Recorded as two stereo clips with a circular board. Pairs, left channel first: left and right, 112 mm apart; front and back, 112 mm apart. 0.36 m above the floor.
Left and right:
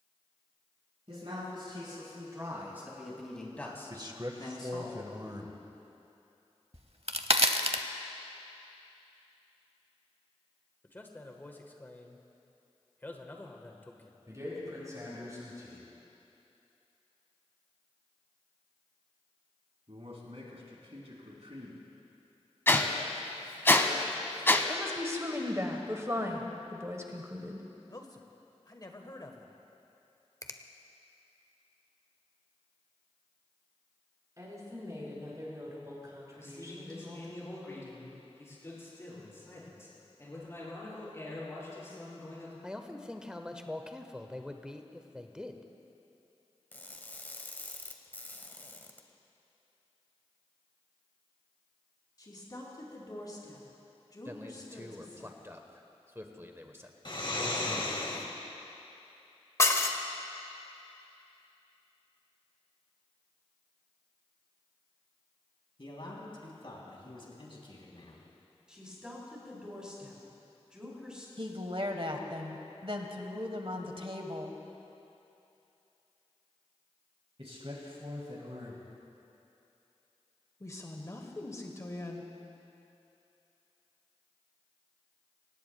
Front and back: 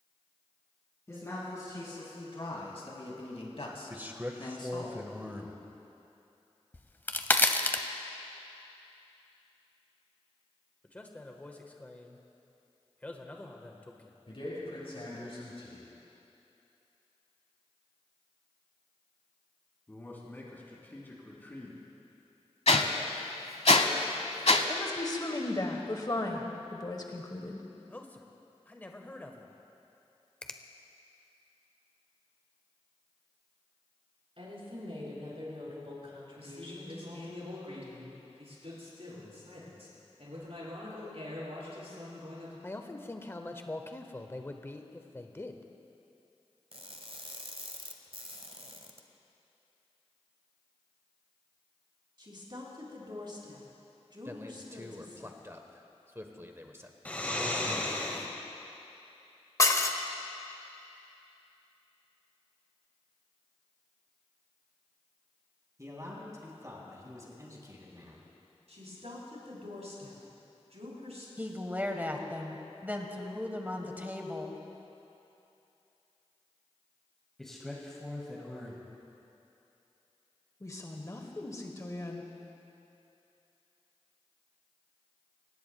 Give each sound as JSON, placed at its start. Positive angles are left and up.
{"t": 1.1, "sound": "a man speaking", "azimuth_deg": -60, "distance_m": 3.5}
{"t": 3.9, "sound": "a man speaking", "azimuth_deg": -115, "distance_m": 1.4}
{"t": 6.7, "sound": "a crack", "azimuth_deg": -70, "distance_m": 0.7}
{"t": 10.8, "sound": "a man speaking", "azimuth_deg": 50, "distance_m": 1.2}
{"t": 14.3, "sound": "a man speaking", "azimuth_deg": -30, "distance_m": 4.5}
{"t": 19.9, "sound": "a man speaking", "azimuth_deg": -70, "distance_m": 3.5}
{"t": 22.7, "sound": "a whoosh", "azimuth_deg": 20, "distance_m": 0.9}
{"t": 24.7, "sound": "a woman speaking", "azimuth_deg": -35, "distance_m": 1.3}
{"t": 27.9, "sound": "a man speaking", "azimuth_deg": 65, "distance_m": 1.3}
{"t": 30.4, "sound": "a finger snap", "azimuth_deg": 75, "distance_m": 0.7}
{"t": 34.4, "sound": "a woman speaking", "azimuth_deg": -150, "distance_m": 5.0}
{"t": 36.4, "sound": "a man speaking", "azimuth_deg": 155, "distance_m": 6.0}
{"t": 42.6, "sound": "a man speaking", "azimuth_deg": -20, "distance_m": 0.8}
{"t": 46.7, "sound": "crushing", "azimuth_deg": 160, "distance_m": 1.0}
{"t": 52.2, "sound": "a woman speaking", "azimuth_deg": 140, "distance_m": 3.5}
{"t": 54.2, "sound": "a man speaking", "azimuth_deg": -135, "distance_m": 1.1}
{"t": 57.0, "sound": "snoring", "azimuth_deg": 70, "distance_m": 1.7}
{"t": 59.6, "sound": "dishes clattering", "azimuth_deg": 40, "distance_m": 1.0}
{"t": 65.8, "sound": "a man speaking", "azimuth_deg": 120, "distance_m": 3.0}
{"t": 68.7, "sound": "a woman speaking", "azimuth_deg": -175, "distance_m": 5.0}
{"t": 71.4, "sound": "a woman speaking", "azimuth_deg": -110, "distance_m": 1.5}
{"t": 77.4, "sound": "a man speaking", "azimuth_deg": -85, "distance_m": 1.8}
{"t": 80.6, "sound": "a woman speaking", "azimuth_deg": 45, "distance_m": 1.2}